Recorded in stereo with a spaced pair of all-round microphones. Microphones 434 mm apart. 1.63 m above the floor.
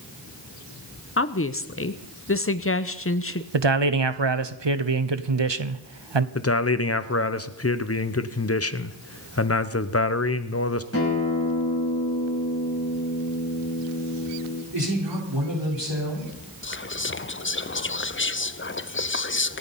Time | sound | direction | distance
1.2 | a woman speaking | 30° left (ahead or behind) | 0.7 m
3.5 | a man speaking | 75° right (ahead or behind) | 0.9 m
6.3 | a man speaking | 35° left (ahead or behind) | 0.8 m
10.9 | a guitar | 35° left (ahead or behind) | 7 m
14.7 | a man speaking | 75° right (ahead or behind) | 4.5 m
16.6 | whispering | 30° left (ahead or behind) | 0.5 m